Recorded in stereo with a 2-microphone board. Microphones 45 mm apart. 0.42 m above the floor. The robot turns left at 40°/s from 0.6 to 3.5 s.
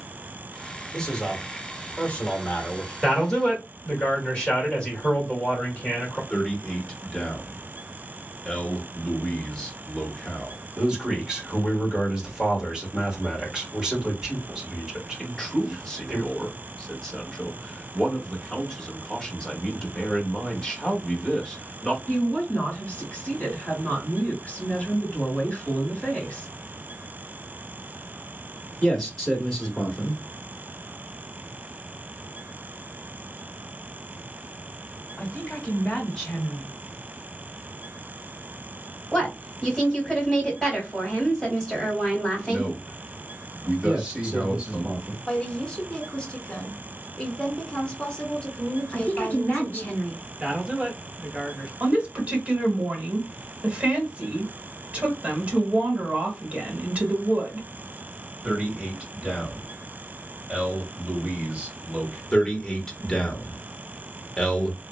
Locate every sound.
0.9 s a man speaking: 20° left (ahead or behind), 1.0 m
3.0 s a man speaking: 5° left (ahead or behind), 1.5 m; by 6.2 s 20° left (ahead or behind), 1.5 m
6.3 s a man speaking: 15° left (ahead or behind), 1.0 m
10.8 s a man speaking: 10° right (ahead or behind), 1.3 m
15.2 s a man speaking: 15° left (ahead or behind), 1.1 m
22.1 s a woman speaking: 35° left (ahead or behind), 1.6 m
28.8 s a man speaking: 5° left (ahead or behind), 0.8 m
35.2 s a woman speaking: 15° left (ahead or behind), 1.6 m
39.1 s a woman speaking: 10° left (ahead or behind), 1.8 m
42.5 s a man speaking: 5° right (ahead or behind), 1.3 m
43.8 s a man speaking: 25° right (ahead or behind), 0.8 m
45.3 s a woman speaking: 25° left (ahead or behind), 0.8 m
48.9 s a woman speaking: 35° left (ahead or behind), 1.6 m
50.4 s a man speaking: 20° right (ahead or behind), 0.8 m
51.8 s a woman speaking: 25° right (ahead or behind), 1.3 m
58.4 s a man speaking: 15° right (ahead or behind), 1.7 m
62.3 s a man speaking: 15° left (ahead or behind), 0.9 m